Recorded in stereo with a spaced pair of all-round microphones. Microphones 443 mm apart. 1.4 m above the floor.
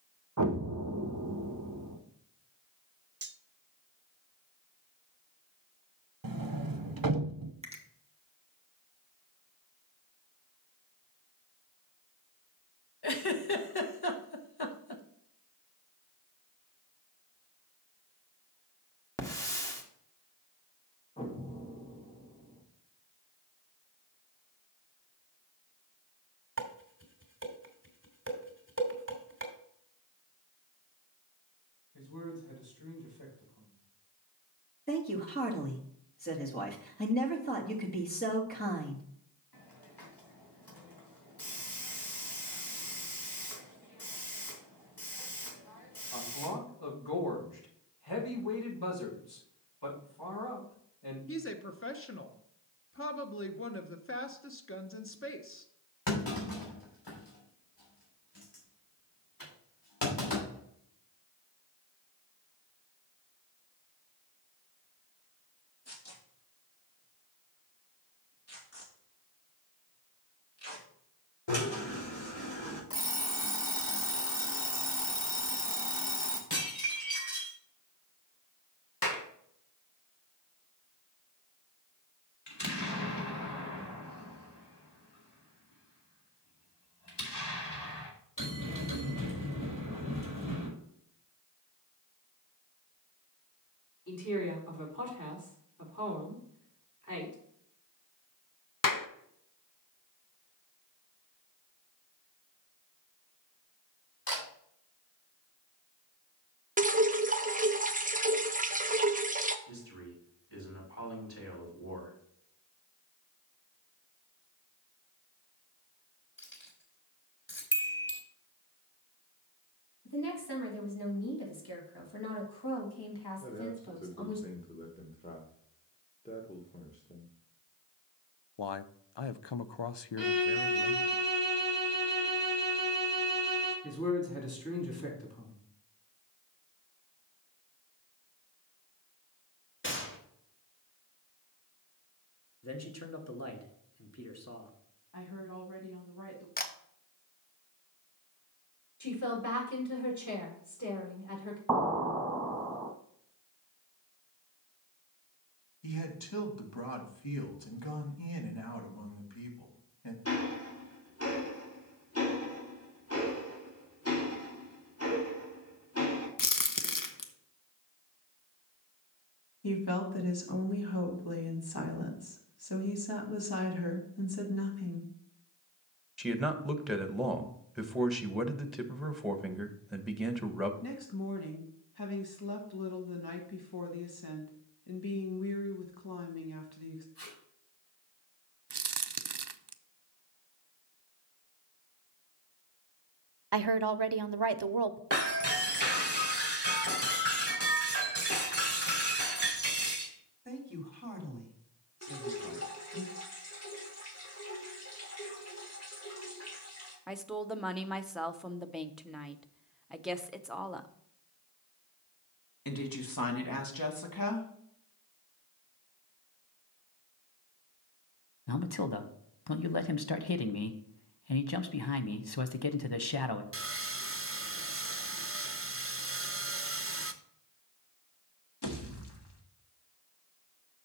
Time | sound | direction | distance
0.4 | an explosion | 45° right (ahead or behind) | 0.9 m
3.2 | cutlery clinking | 25° right (ahead or behind) | 0.5 m
6.2 | a sliding door | 55° right (ahead or behind) | 0.7 m
7.6 | a finger snap | 15° right (ahead or behind) | 1.1 m
13.0 | a giggle | 65° left (ahead or behind) | 1.1 m
19.2 | a hiss | 10° left (ahead or behind) | 1.5 m
21.2 | an explosion | 15° left (ahead or behind) | 1.7 m
26.6 | dishes clattering | 30° right (ahead or behind) | 2.5 m
31.9 | a man speaking | 65° left (ahead or behind) | 4.5 m
34.9 | a man speaking | 20° left (ahead or behind) | 2.5 m
39.5 | a hiss | 65° left (ahead or behind) | 2.5 m
46.1 | a man speaking | 80° left | 5.5 m
51.3 | a woman speaking | 30° left (ahead or behind) | 1.0 m
56.1 | a clunk | 75° left (ahead or behind) | 3 m
59.4 | a microwave | 50° left (ahead or behind) | 2.5 m
65.8 | tearing paper | 35° left (ahead or behind) | 3 m
71.5 | a drill | 85° left | 4 m
72.9 | an alarm clock | 30° left (ahead or behind) | 1.7 m
76.5 | dishes clattering | 55° left (ahead or behind) | 3.5 m
79.0 | a clap | 55° left (ahead or behind) | 1.5 m
82.5 | an explosion | 70° left (ahead or behind) | 2.5 m
88.4 | a bell | 50° left (ahead or behind) | 4.5 m
94.1 | a woman speaking | 45° left (ahead or behind) | 3.5 m
98.8 | a clap | 50° left (ahead or behind) | 0.7 m
104.3 | a camera shutter | 80° left | 3 m
106.8 | dripping | 20° right (ahead or behind) | 0.7 m
109.7 | a man speaking | 40° left (ahead or behind) | 5 m
116.4 | keys jangling | 30° left (ahead or behind) | 3.5 m
117.7 | a chime | 25° left (ahead or behind) | 1.5 m
120.0 | a woman speaking | 65° left (ahead or behind) | 2.5 m
123.4 | a man speaking | 15° left (ahead or behind) | 1.2 m
128.6 | a man speaking | 80° left | 0.5 m
130.2 | a violin | 80° left | 3 m
133.8 | a man speaking | 15° left (ahead or behind) | 3 m
139.8 | a gunshot | 30° left (ahead or behind) | 1.6 m
142.6 | a man speaking | 40° left (ahead or behind) | 1.3 m
145.1 | a woman speaking | 50° left (ahead or behind) | 2 m
146.6 | a camera shutter | 20° left (ahead or behind) | 0.8 m
149.0 | a woman speaking | 45° left (ahead or behind) | 4.5 m
151.7 | an explosion | centre (ahead or behind) | 1.6 m
155.8 | a man speaking | 85° left | 2 m
160.2 | ticking | 35° left (ahead or behind) | 2.5 m
166.4 | a crack | 50° left (ahead or behind) | 0.9 m
169.6 | a woman speaking | 65° left (ahead or behind) | 2 m
176.2 | a man speaking | centre (ahead or behind) | 1.2 m
180.8 | a woman speaking | 60° left (ahead or behind) | 1.3 m
187.2 | tape being pulled | 70° left (ahead or behind) | 4 m
188.7 | a crack | 70° right (ahead or behind) | 0.5 m
193.5 | a woman speaking | 70° right (ahead or behind) | 0.6 m
195.1 | breaking glass | 35° right (ahead or behind) | 1.7 m
200.4 | a man speaking | 20° right (ahead or behind) | 2.5 m
202.0 | dripping | 35° left (ahead or behind) | 2.0 m
207.1 | a woman speaking | centre (ahead or behind) | 0.7 m
212.7 | a woman speaking | 55° left (ahead or behind) | 1.6 m
218.5 | a man speaking | 65° left (ahead or behind) | 0.8 m
223.5 | sawing | 30° right (ahead or behind) | 0.7 m
228.6 | a pop | 70° left (ahead or behind) | 1.5 m